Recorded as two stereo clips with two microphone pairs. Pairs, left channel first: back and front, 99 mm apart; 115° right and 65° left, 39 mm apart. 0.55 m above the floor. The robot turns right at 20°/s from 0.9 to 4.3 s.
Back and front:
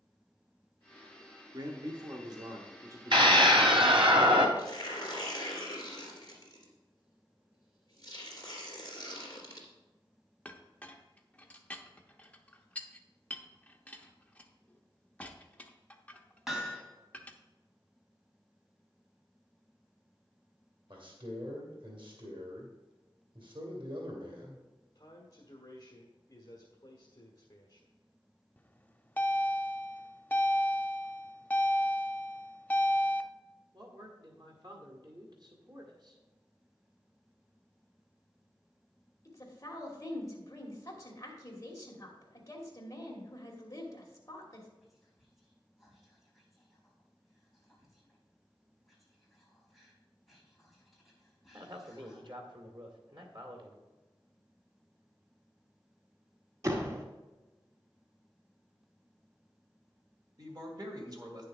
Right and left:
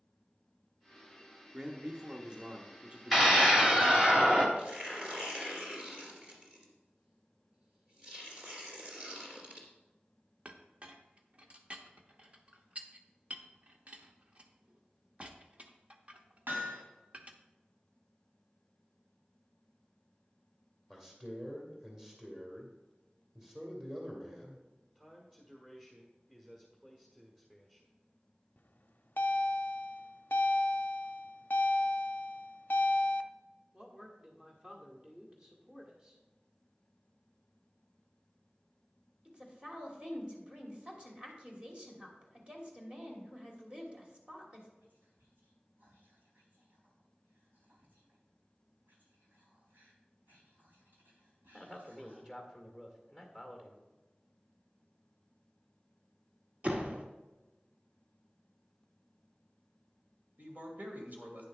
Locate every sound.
1.5 s a man speaking: 5° left, 0.9 m; by 4.1 s 55° left, 0.9 m
3.1 s a scream: 15° right, 2.5 m; by 4.5 s 10° left, 2.5 m
4.6 s tearing paper: 130° left, 3 m
10.4 s a clink: 110° left, 0.8 m
16.5 s hammering: 85° left, 2.0 m
20.9 s a man speaking: 10° right, 2.5 m
24.9 s a man speaking: 150° left, 1.4 m
28.6 s a bell: 115° right, 0.5 m
33.7 s a man speaking: straight ahead, 1.8 m
39.2 s a woman speaking: 125° left, 2.5 m
44.8 s whispering: 90° left, 4.5 m
51.5 s a man speaking: 10° right, 1.8 m
56.6 s a door slam: 40° left, 1.2 m
60.4 s a man speaking: 40° left, 2.5 m